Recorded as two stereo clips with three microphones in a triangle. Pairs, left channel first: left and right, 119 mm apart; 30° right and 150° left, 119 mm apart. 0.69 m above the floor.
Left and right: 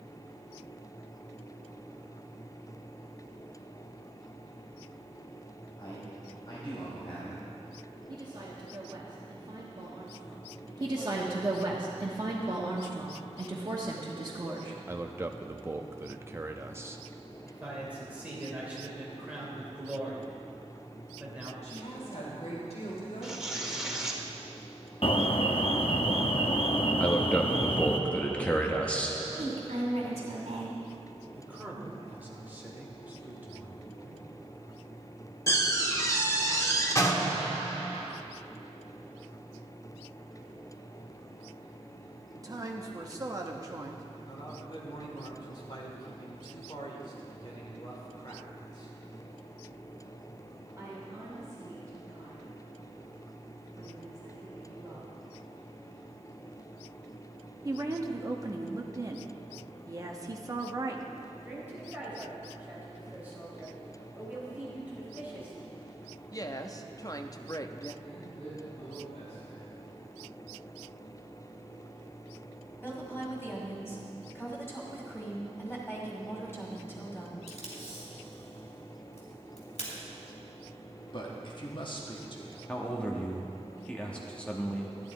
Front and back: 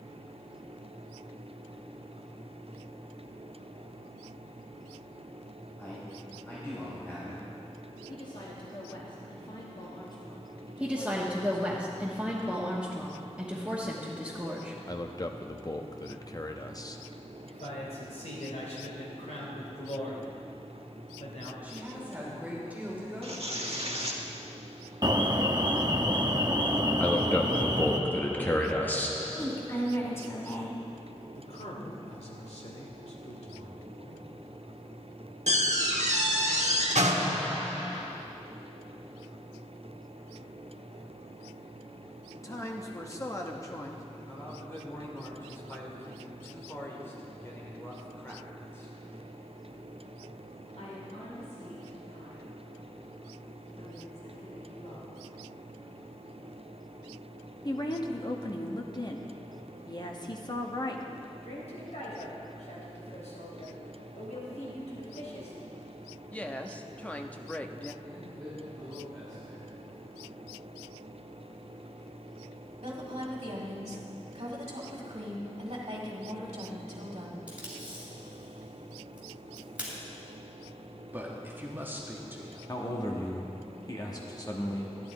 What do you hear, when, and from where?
5.8 s a man speaking: 40° left, 3.5 m
8.1 s a woman speaking: 55° right, 1.2 m
10.8 s a woman speaking: 135° right, 1.2 m
14.9 s a man speaking: 40° right, 0.6 m
17.4 s a man speaking: 10° right, 2.5 m
21.6 s a woman speaking: 75° left, 2.5 m
23.2 s tearing paper: 175° right, 1.3 m
25.0 s an alarm: 105° left, 0.7 m
27.0 s a man speaking: 25° left, 0.8 m
29.4 s a woman speaking: 90° right, 2 m
31.4 s a man speaking: 15° right, 2.0 m
35.5 s a door slam: 150° left, 1.1 m
42.3 s a man speaking: 65° right, 0.9 m
44.3 s a man speaking: 40° left, 2.5 m
50.8 s a woman speaking: 30° right, 2.5 m
57.6 s a woman speaking: 50° right, 1.0 m
61.4 s a woman speaking: 15° right, 3.5 m
66.3 s a woman speaking: 45° left, 0.6 m
68.0 s a man speaking: 55° left, 5 m
72.8 s a woman speaking: 160° left, 2.0 m
77.5 s tape being pulled: 75° left, 3 m
81.1 s a man speaking: 85° left, 1.5 m
82.7 s a man speaking: 15° left, 1.2 m